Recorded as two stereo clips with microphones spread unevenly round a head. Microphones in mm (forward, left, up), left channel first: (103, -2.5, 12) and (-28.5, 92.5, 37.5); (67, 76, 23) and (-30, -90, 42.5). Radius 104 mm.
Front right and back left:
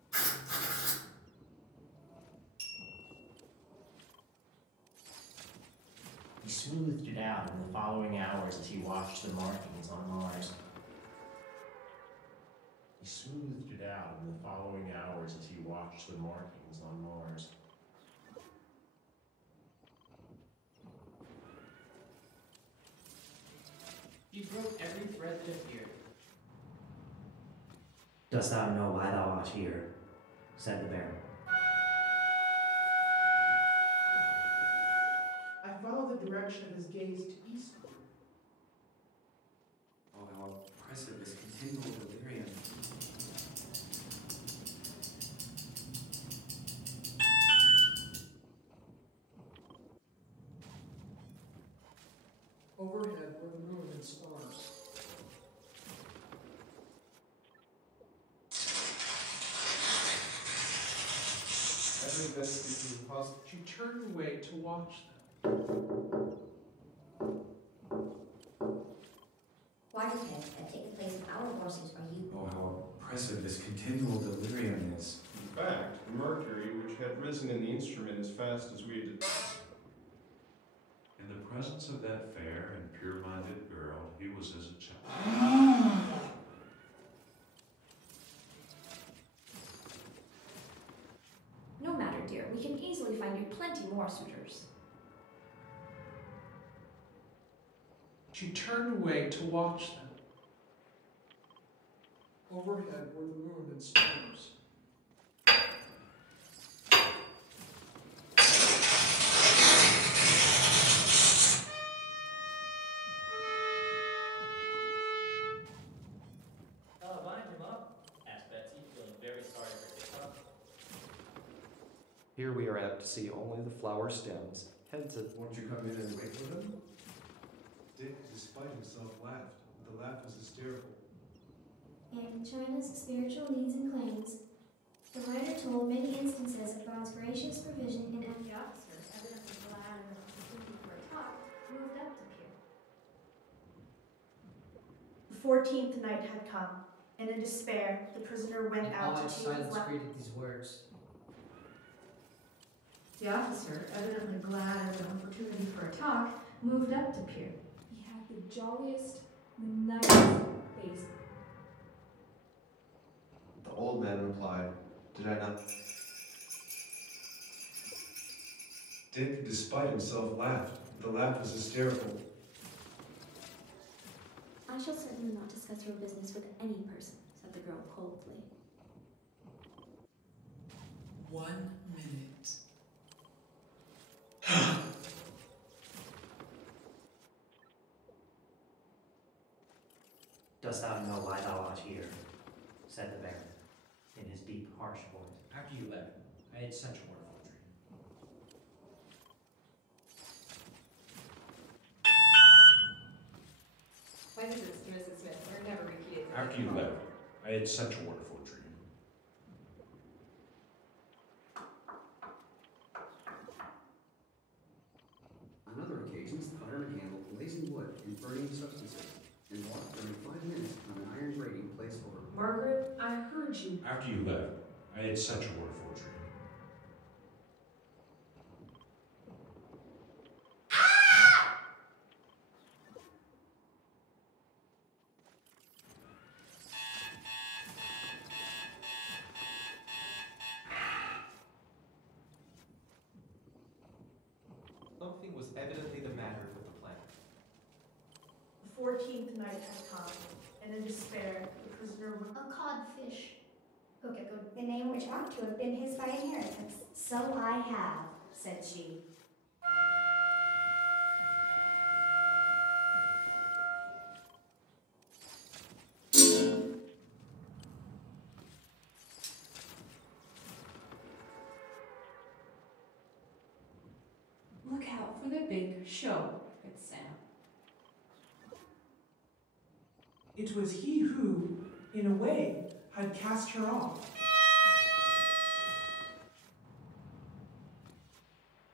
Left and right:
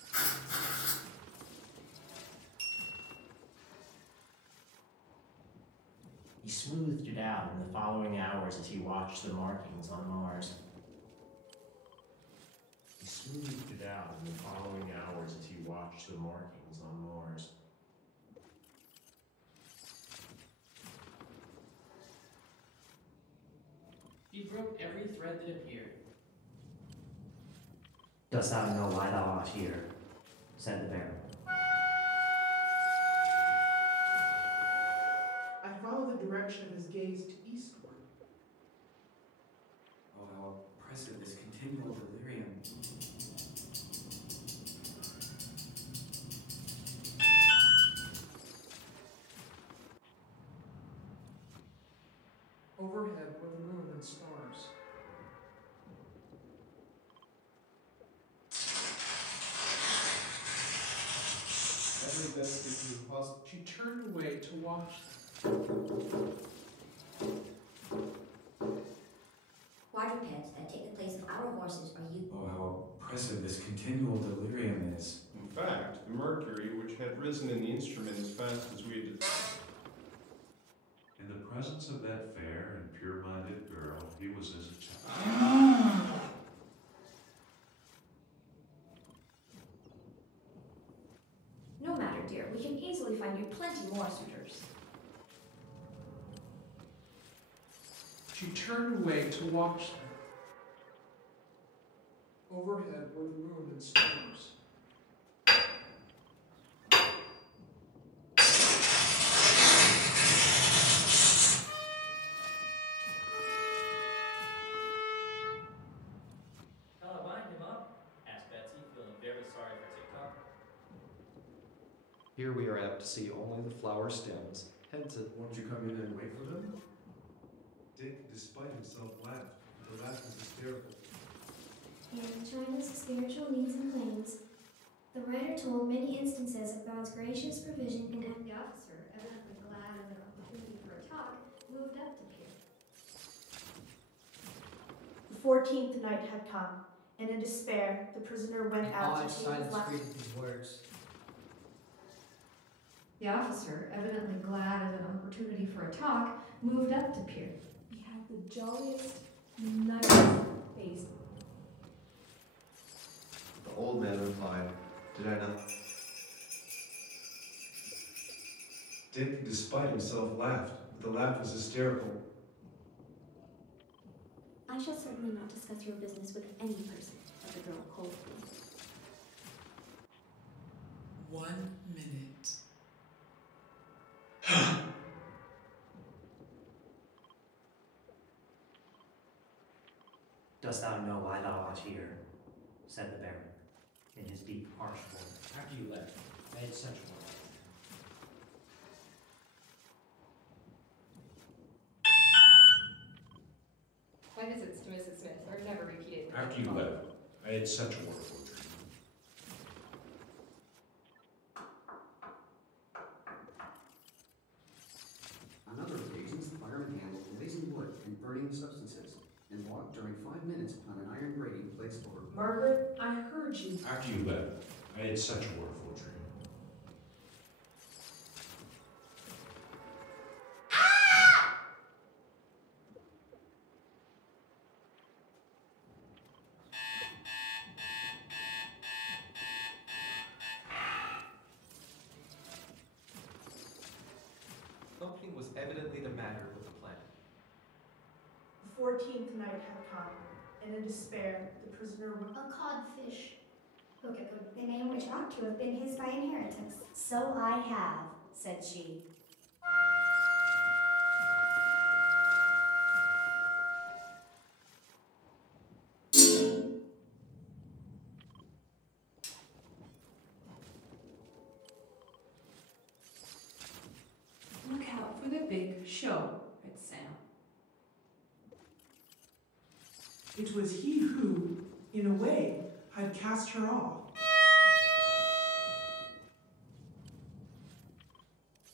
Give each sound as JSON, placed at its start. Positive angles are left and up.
{"t": 0.1, "sound": "writing", "azimuth_deg": 50, "distance_m": 1.4}
{"t": 2.6, "sound": "a clink", "azimuth_deg": -160, "distance_m": 1.4}
{"t": 6.4, "sound": "a man speaking", "azimuth_deg": 95, "distance_m": 0.9}
{"t": 13.0, "sound": "a man speaking", "azimuth_deg": 95, "distance_m": 1.4}
{"t": 24.3, "sound": "a man speaking", "azimuth_deg": 110, "distance_m": 1.7}
{"t": 28.3, "sound": "a man speaking", "azimuth_deg": 135, "distance_m": 0.6}
{"t": 31.5, "sound": "a flute", "azimuth_deg": 145, "distance_m": 0.9}
{"t": 35.6, "sound": "a woman speaking", "azimuth_deg": -80, "distance_m": 0.6}
{"t": 40.1, "sound": "a man speaking", "azimuth_deg": 50, "distance_m": 1.2}
{"t": 42.6, "sound": "ticking", "azimuth_deg": 120, "distance_m": 0.6}
{"t": 47.2, "sound": "an alarm", "azimuth_deg": 85, "distance_m": 1.7}
{"t": 52.8, "sound": "a woman speaking", "azimuth_deg": 175, "distance_m": 1.3}
{"t": 58.5, "sound": "tearing paper", "azimuth_deg": 90, "distance_m": 0.8}
{"t": 62.0, "sound": "a man speaking", "azimuth_deg": 35, "distance_m": 1.0}
{"t": 63.5, "sound": "a woman speaking", "azimuth_deg": -115, "distance_m": 1.0}
{"t": 65.4, "sound": "knocking", "azimuth_deg": 55, "distance_m": 1.3}
{"t": 69.9, "sound": "a woman speaking", "azimuth_deg": -90, "distance_m": 0.7}
{"t": 72.3, "sound": "a man speaking", "azimuth_deg": 110, "distance_m": 1.6}
{"t": 75.3, "sound": "a man speaking", "azimuth_deg": -170, "distance_m": 0.7}
{"t": 79.2, "sound": "a cupboard door", "azimuth_deg": -80, "distance_m": 0.7}
{"t": 81.2, "sound": "a man speaking", "azimuth_deg": 115, "distance_m": 1.2}
{"t": 85.0, "sound": "a blender", "azimuth_deg": -85, "distance_m": 1.1}
{"t": 91.8, "sound": "a woman speaking", "azimuth_deg": 110, "distance_m": 0.6}
{"t": 98.3, "sound": "a woman speaking", "azimuth_deg": 50, "distance_m": 1.2}
{"t": 102.5, "sound": "a woman speaking", "azimuth_deg": 105, "distance_m": 1.7}
{"t": 104.0, "sound": "hammering", "azimuth_deg": 110, "distance_m": 1.1}
{"t": 108.4, "sound": "tearing paper", "azimuth_deg": 105, "distance_m": 1.4}
{"t": 111.7, "sound": "a trumpet", "azimuth_deg": 80, "distance_m": 1.2}
{"t": 113.3, "sound": "a trumpet", "azimuth_deg": 105, "distance_m": 1.6}
{"t": 117.0, "sound": "a man speaking", "azimuth_deg": 85, "distance_m": 1.2}
{"t": 122.4, "sound": "a man speaking", "azimuth_deg": 60, "distance_m": 0.5}
{"t": 125.3, "sound": "a man speaking", "azimuth_deg": -175, "distance_m": 1.0}
{"t": 128.0, "sound": "a man speaking", "azimuth_deg": 80, "distance_m": 1.1}
{"t": 132.1, "sound": "a woman speaking", "azimuth_deg": -160, "distance_m": 1.4}
{"t": 138.4, "sound": "a woman speaking", "azimuth_deg": 100, "distance_m": 1.7}
{"t": 145.3, "sound": "a woman speaking", "azimuth_deg": 115, "distance_m": 0.9}
{"t": 148.8, "sound": "a man speaking", "azimuth_deg": 180, "distance_m": 1.1}
{"t": 153.2, "sound": "a woman speaking", "azimuth_deg": 180, "distance_m": 0.9}
{"t": 157.9, "sound": "a woman speaking", "azimuth_deg": -160, "distance_m": 0.9}
{"t": 160.0, "sound": "a door slam", "azimuth_deg": 55, "distance_m": 1.3}
{"t": 163.6, "sound": "a man speaking", "azimuth_deg": -155, "distance_m": 1.3}
{"t": 165.6, "sound": "a rattle", "azimuth_deg": 70, "distance_m": 1.3}
{"t": 169.1, "sound": "a man speaking", "azimuth_deg": 105, "distance_m": 1.7}
{"t": 174.7, "sound": "a woman speaking", "azimuth_deg": 75, "distance_m": 0.7}
{"t": 181.2, "sound": "a woman speaking", "azimuth_deg": -155, "distance_m": 0.7}
{"t": 184.4, "sound": "a gasp", "azimuth_deg": 110, "distance_m": 1.6}
{"t": 190.6, "sound": "a man speaking", "azimuth_deg": -115, "distance_m": 0.8}
{"t": 195.5, "sound": "a man speaking", "azimuth_deg": 120, "distance_m": 1.0}
{"t": 202.0, "sound": "an alarm", "azimuth_deg": 80, "distance_m": 1.7}
{"t": 204.4, "sound": "a woman speaking", "azimuth_deg": -65, "distance_m": 0.7}
{"t": 206.3, "sound": "a man speaking", "azimuth_deg": 45, "distance_m": 0.9}
{"t": 211.6, "sound": "knocking", "azimuth_deg": 115, "distance_m": 1.5}
{"t": 215.7, "sound": "a man speaking", "azimuth_deg": 45, "distance_m": 1.3}
{"t": 222.3, "sound": "a woman speaking", "azimuth_deg": 120, "distance_m": 1.5}
{"t": 223.8, "sound": "a man speaking", "azimuth_deg": 110, "distance_m": 1.8}
{"t": 230.7, "sound": "a scream", "azimuth_deg": 150, "distance_m": 0.9}
{"t": 236.7, "sound": "an alarm clock", "azimuth_deg": 100, "distance_m": 1.3}
{"t": 240.6, "sound": "a bird", "azimuth_deg": 150, "distance_m": 1.3}
{"t": 245.0, "sound": "a man speaking", "azimuth_deg": -165, "distance_m": 0.7}
{"t": 248.6, "sound": "a woman speaking", "azimuth_deg": -160, "distance_m": 1.3}
{"t": 252.3, "sound": "a woman speaking", "azimuth_deg": 115, "distance_m": 1.7}
{"t": 254.6, "sound": "a woman speaking", "azimuth_deg": 65, "distance_m": 0.9}
{"t": 256.9, "sound": "a woman speaking", "azimuth_deg": -130, "distance_m": 1.0}
{"t": 259.6, "sound": "a flute", "azimuth_deg": 135, "distance_m": 0.5}
{"t": 266.1, "sound": "a clunk", "azimuth_deg": 90, "distance_m": 0.8}
{"t": 269.2, "sound": "cutlery clinking", "azimuth_deg": 85, "distance_m": 0.8}
{"t": 274.6, "sound": "a woman speaking", "azimuth_deg": -160, "distance_m": 1.5}
{"t": 280.4, "sound": "a woman speaking", "azimuth_deg": -150, "distance_m": 1.1}
{"t": 284.1, "sound": "a violin", "azimuth_deg": 50, "distance_m": 1.2}